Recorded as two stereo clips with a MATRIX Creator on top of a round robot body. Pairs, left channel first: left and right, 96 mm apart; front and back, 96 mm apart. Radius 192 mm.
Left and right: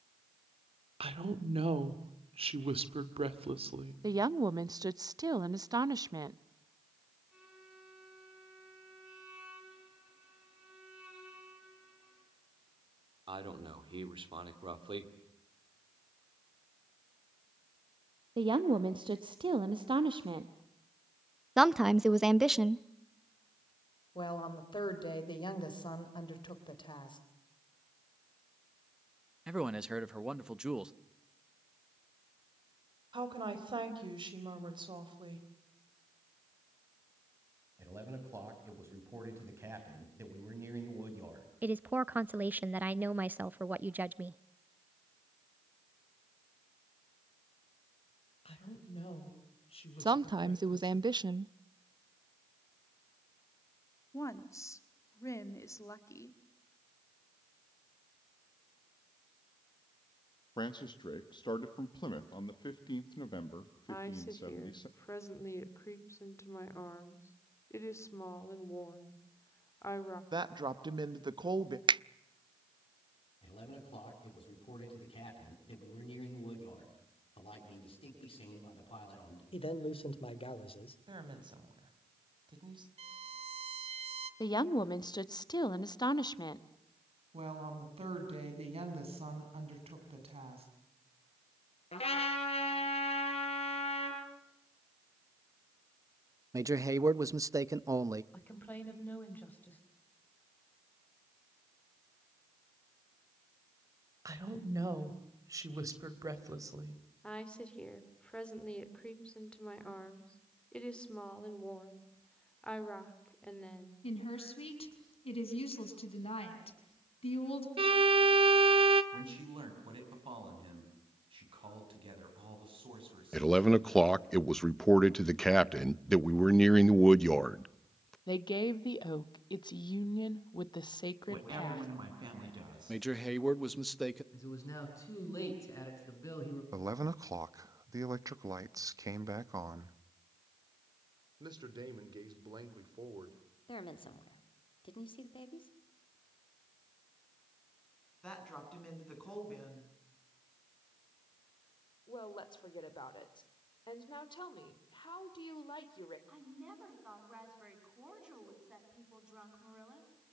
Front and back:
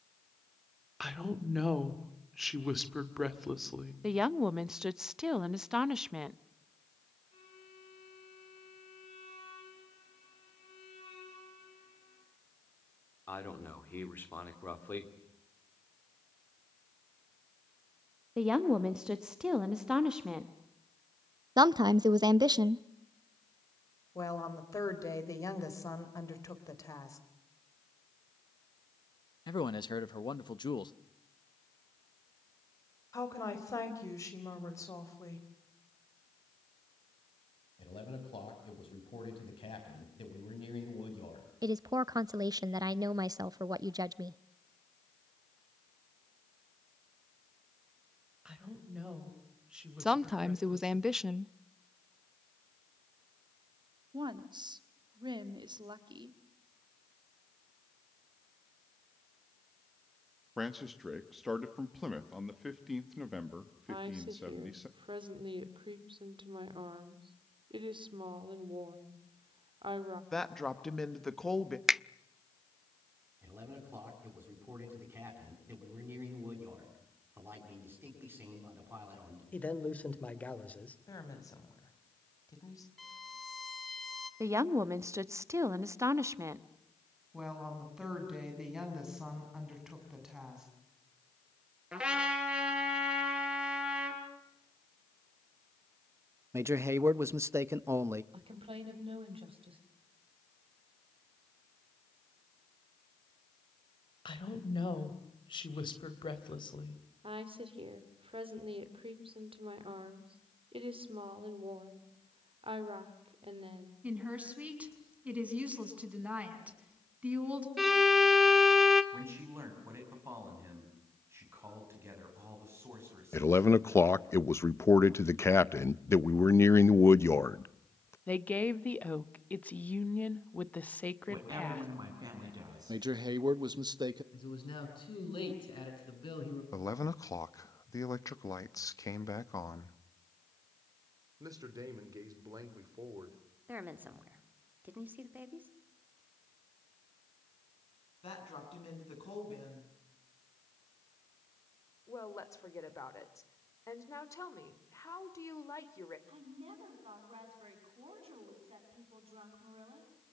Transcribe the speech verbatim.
I don't know, she whispered breathlessly. The young woman stood still in astonishment. I don't know, he responded gruffly. The young woman stood still in astonishment. Sometimes it was ambition. Well, on the third day, the youngest son undertook the task. Everyone has heard of her wonderful jewels. How can I thank you, she murmured softly. At eleven o'clock, it was reported to the captain that we were nearing the wood yard. It is poor consolation that I know myself for what you judge me. I don't know. She was Sometimes it was ambition. Once, Rin is lucky. Francis Drake started from Plymouth on the fifteenth of November, fifteen seventy-seven. Presently it creeps into my arms. It is small and warm. I rock. That dropped him into the coal bin. At eleven o'clock, it was reported to the captain that we were nearing the wood yard, the light being distinctly seen by the pilot on deck. He then loosened my gallowses. Pyramid somewhere. Didn't he? The young woman stood still in astonishment. Well, on the third day, the youngest son undertook the task. Major Hayward was mistaken only. I complain of no injustice. I don't know, she whispered breathlessly. I sit here. Presently it creeps into my arms. It is small and warm. I rock, and then... In her suite, it is useless to deny it. The old... When she learnt what had befallen him, she called together all the sorcerers. At eleven o'clock, it was reported to the captain that we were nearing the wood yard. They gave the oak its union with the sacred path. One of my family does. Major Hayward was mistaken. As it was now too late to add it to the bill, he... Eleven o'clock, the electric lights came back on. Mister Damon gazed blankly forward. Thurman somewhere. Didn't you see the babies? That dropped him into the coal bin. Well, let's forget about it. And now tell me, how do you like your... I never thought raspberry cordial would set people drunk, Marilla.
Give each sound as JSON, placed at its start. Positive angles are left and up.
{"t": 1.0, "sound": "a woman speaking", "azimuth_deg": -90, "distance_m": 1.8}
{"t": 4.0, "sound": "a woman speaking", "azimuth_deg": -100, "distance_m": 0.8}
{"t": 7.3, "sound": "a violin", "azimuth_deg": -10, "distance_m": 9.5}
{"t": 13.3, "sound": "a man speaking", "azimuth_deg": -70, "distance_m": 3.0}
{"t": 18.4, "sound": "a woman speaking", "azimuth_deg": -100, "distance_m": 1.4}
{"t": 21.6, "sound": "a woman speaking", "azimuth_deg": -175, "distance_m": 0.8}
{"t": 24.1, "sound": "a woman speaking", "azimuth_deg": 55, "distance_m": 4.5}
{"t": 29.5, "sound": "a man speaking", "azimuth_deg": -10, "distance_m": 1.0}
{"t": 33.1, "sound": "a woman speaking", "azimuth_deg": -55, "distance_m": 4.5}
{"t": 37.8, "sound": "a man speaking", "azimuth_deg": -25, "distance_m": 4.5}
{"t": 41.6, "sound": "a woman speaking", "azimuth_deg": -155, "distance_m": 0.7}
{"t": 48.5, "sound": "a woman speaking", "azimuth_deg": 100, "distance_m": 4.5}
{"t": 50.0, "sound": "a woman speaking", "azimuth_deg": -95, "distance_m": 0.6}
{"t": 54.1, "sound": "a woman speaking", "azimuth_deg": 145, "distance_m": 2.0}
{"t": 60.6, "sound": "a man speaking", "azimuth_deg": 90, "distance_m": 1.6}
{"t": 63.9, "sound": "a woman speaking", "azimuth_deg": 150, "distance_m": 2.0}
{"t": 70.3, "sound": "a man speaking", "azimuth_deg": -85, "distance_m": 1.5}
{"t": 71.9, "sound": "a finger snap", "azimuth_deg": -95, "distance_m": 0.5}
{"t": 73.4, "sound": "a man speaking", "azimuth_deg": 115, "distance_m": 6.5}
{"t": 79.5, "sound": "a man speaking", "azimuth_deg": 75, "distance_m": 3.0}
{"t": 81.1, "sound": "a woman speaking", "azimuth_deg": -55, "distance_m": 5.0}
{"t": 83.0, "sound": "a violin", "azimuth_deg": -90, "distance_m": 1.3}
{"t": 84.4, "sound": "a woman speaking", "azimuth_deg": 125, "distance_m": 1.4}
{"t": 87.3, "sound": "a woman speaking", "azimuth_deg": -95, "distance_m": 7.5}
{"t": 91.9, "sound": "a trumpet", "azimuth_deg": 100, "distance_m": 5.5}
{"t": 96.5, "sound": "a man speaking", "azimuth_deg": -130, "distance_m": 0.9}
{"t": 98.3, "sound": "a woman speaking", "azimuth_deg": 160, "distance_m": 4.5}
{"t": 104.2, "sound": "a woman speaking", "azimuth_deg": -35, "distance_m": 3.5}
{"t": 107.2, "sound": "a woman speaking", "azimuth_deg": 170, "distance_m": 3.0}
{"t": 114.0, "sound": "a woman speaking", "azimuth_deg": 105, "distance_m": 6.0}
{"t": 117.8, "sound": "a violin", "azimuth_deg": -95, "distance_m": 1.9}
{"t": 119.1, "sound": "a man speaking", "azimuth_deg": -115, "distance_m": 7.5}
{"t": 123.3, "sound": "a man speaking", "azimuth_deg": 10, "distance_m": 0.9}
{"t": 128.3, "sound": "a woman speaking", "azimuth_deg": 70, "distance_m": 1.2}
{"t": 131.3, "sound": "a woman speaking", "azimuth_deg": -130, "distance_m": 8.5}
{"t": 132.9, "sound": "a man speaking", "azimuth_deg": 180, "distance_m": 1.1}
{"t": 134.3, "sound": "a man speaking", "azimuth_deg": 30, "distance_m": 9.0}
{"t": 136.7, "sound": "a man speaking", "azimuth_deg": -45, "distance_m": 1.1}
{"t": 141.4, "sound": "a man speaking", "azimuth_deg": -130, "distance_m": 3.0}
{"t": 143.7, "sound": "a woman speaking", "azimuth_deg": 110, "distance_m": 2.5}
{"t": 148.2, "sound": "a man speaking", "azimuth_deg": 10, "distance_m": 10.0}
{"t": 152.1, "sound": "a woman speaking", "azimuth_deg": 55, "distance_m": 3.0}
{"t": 156.3, "sound": "a woman speaking", "azimuth_deg": -170, "distance_m": 8.0}